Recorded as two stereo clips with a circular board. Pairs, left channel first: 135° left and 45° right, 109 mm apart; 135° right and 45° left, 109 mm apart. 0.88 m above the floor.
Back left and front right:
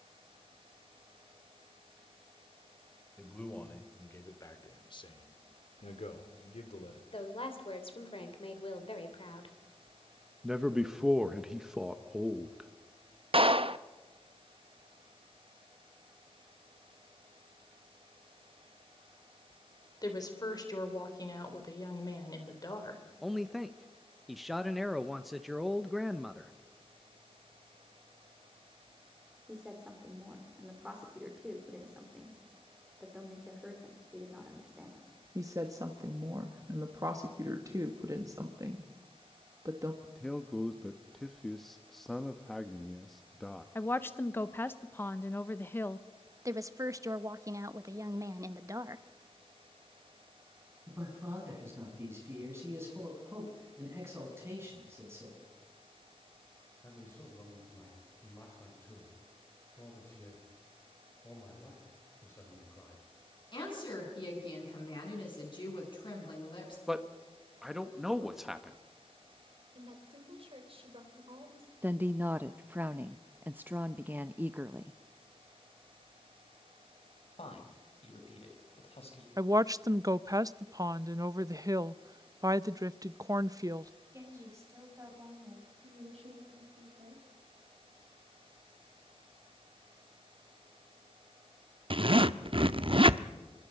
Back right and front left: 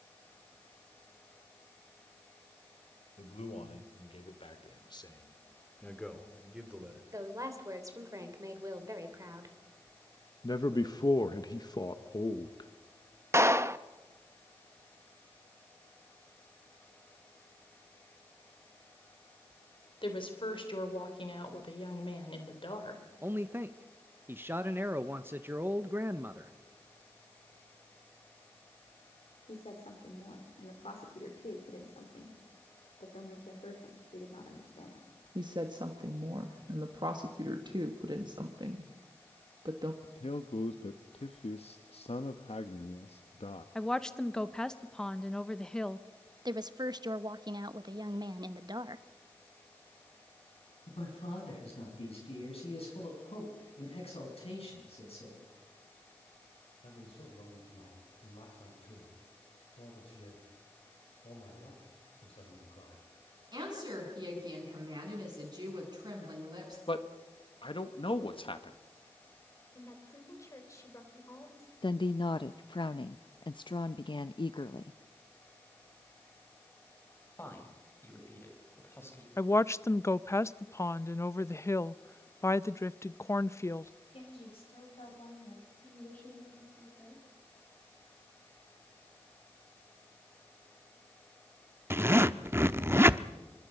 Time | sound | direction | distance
3.2 | a man speaking | 145° right | 3.5 m
7.1 | a woman speaking | 105° left | 3 m
10.4 | a man speaking | 125° right | 1.0 m
13.3 | a clap | 20° right | 0.6 m
20.0 | a woman speaking | 170° right | 3.5 m
23.2 | a man speaking | 40° left | 0.8 m
29.5 | a woman speaking | 125° right | 3 m
35.4 | a woman speaking | 5° left | 1.5 m
40.0 | a man speaking | 135° right | 0.9 m
43.8 | a woman speaking | 155° left | 0.8 m
46.5 | a woman speaking | 5° left | 0.9 m
50.9 | a man speaking | 110° right | 7 m
56.8 | a man speaking | 160° right | 4.5 m
63.5 | a woman speaking | 95° left | 8.5 m
66.9 | a man speaking | 130° right | 1.4 m
69.8 | a woman speaking | 75° right | 4 m
71.8 | a woman speaking | 110° right | 0.5 m
77.4 | a woman speaking | 155° left | 4.5 m
79.4 | a woman speaking | 85° right | 0.5 m
84.1 | a woman speaking | 105° right | 7 m
85.8 | a woman speaking | 60° right | 4.5 m
91.9 | a zipper | 20° right | 0.6 m